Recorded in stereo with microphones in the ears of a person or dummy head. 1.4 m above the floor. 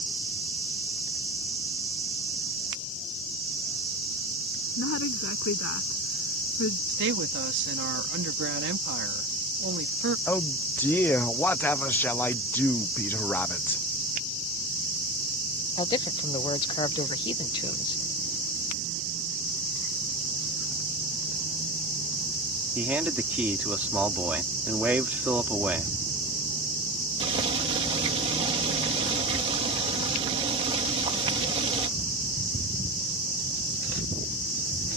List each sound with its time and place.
4.8 s a woman speaking: 65° left (ahead or behind); by 6.8 s 60° left (ahead or behind)
6.9 s a woman speaking: 70° right (ahead or behind)
10.3 s a man speaking: 10° left (ahead or behind)
15.8 s a man speaking: 30° left (ahead or behind)
22.8 s a man speaking: 10° right (ahead or behind)
27.2 s boiling: 35° right (ahead or behind)